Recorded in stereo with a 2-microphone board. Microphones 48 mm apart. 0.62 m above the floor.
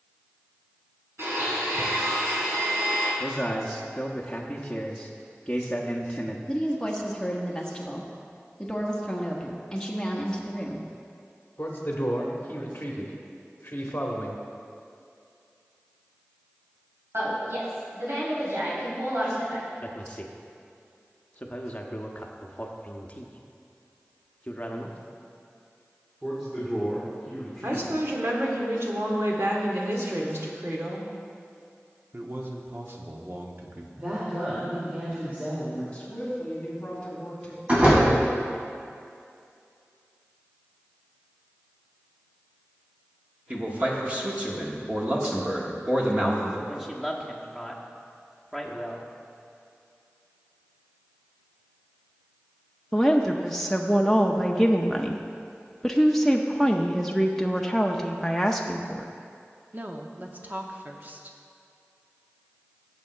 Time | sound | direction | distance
1.2 | a blender | 60° right (ahead or behind) | 3 m
3.2 | a man speaking | 20° left (ahead or behind) | 0.9 m
6.5 | a woman speaking | 15° left (ahead or behind) | 1.2 m
11.6 | a man speaking | 40° left (ahead or behind) | 1.6 m
17.1 | a woman speaking | 65° right (ahead or behind) | 3.5 m
19.8 | a man speaking | 35° left (ahead or behind) | 0.9 m
26.2 | a man speaking | 5° right (ahead or behind) | 1.9 m
27.6 | a woman speaking | 60° right (ahead or behind) | 1.8 m
32.1 | a man speaking | 50° right (ahead or behind) | 1.2 m
34.0 | a woman speaking | 30° right (ahead or behind) | 2.5 m
35.9 | a woman speaking | 20° left (ahead or behind) | 3.5 m
37.7 | a door slam | 30° right (ahead or behind) | 3.5 m
43.5 | a man speaking | 30° right (ahead or behind) | 1.4 m
46.7 | a man speaking | 5° right (ahead or behind) | 1.2 m
52.9 | a woman speaking | 5° left (ahead or behind) | 0.5 m
59.7 | a woman speaking | 35° right (ahead or behind) | 0.9 m